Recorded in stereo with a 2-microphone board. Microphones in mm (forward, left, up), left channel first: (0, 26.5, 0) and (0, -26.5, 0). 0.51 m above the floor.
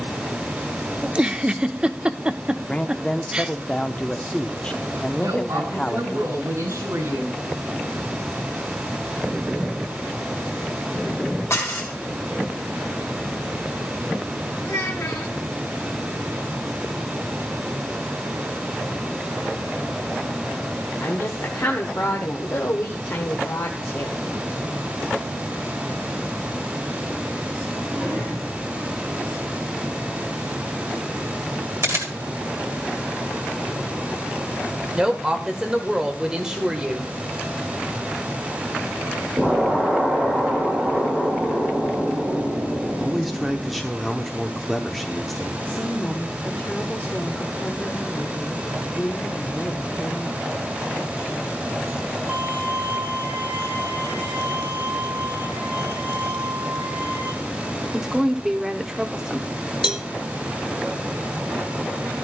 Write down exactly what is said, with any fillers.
Grant then settled down to a siege, and Lincoln and Halleck I'm just a common frog and a little wee tiny frog too. No office in the world would insure you. Always trying to show how much more clever she is than me. Someone, a terrible storm of thunder and lightning, it's going to be rather troublesome.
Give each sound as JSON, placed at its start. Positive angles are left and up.
{"t": 1.0, "sound": "a giggle", "side_deg": -20, "distance_m": 0.7}
{"t": 2.7, "sound": "a man speaking", "side_deg": 20, "distance_m": 0.7}
{"t": 5.2, "sound": "a woman speaking", "side_deg": -75, "distance_m": 8.0}
{"t": 11.5, "sound": "dishes clattering", "side_deg": 55, "distance_m": 2.0}
{"t": 14.6, "sound": "a child speaking", "side_deg": 65, "distance_m": 2.5}
{"t": 21.0, "sound": "a woman speaking", "side_deg": 55, "distance_m": 1.2}
{"t": 27.9, "sound": "a drawer", "side_deg": -20, "distance_m": 6.0}
{"t": 31.8, "sound": "a camera shutter", "side_deg": -60, "distance_m": 1.9}
{"t": 34.9, "sound": "a woman speaking", "side_deg": -15, "distance_m": 1.7}
{"t": 39.4, "sound": "an explosion", "side_deg": -5, "distance_m": 5.0}
{"t": 43.0, "sound": "a man speaking", "side_deg": 0, "distance_m": 1.1}
{"t": 45.6, "sound": "a woman speaking", "side_deg": 30, "distance_m": 1.4}
{"t": 52.3, "sound": "a violin", "side_deg": -30, "distance_m": 5.5}
{"t": 57.9, "sound": "a woman speaking", "side_deg": -10, "distance_m": 1.0}
{"t": 59.8, "sound": "a cowbell", "side_deg": -15, "distance_m": 0.9}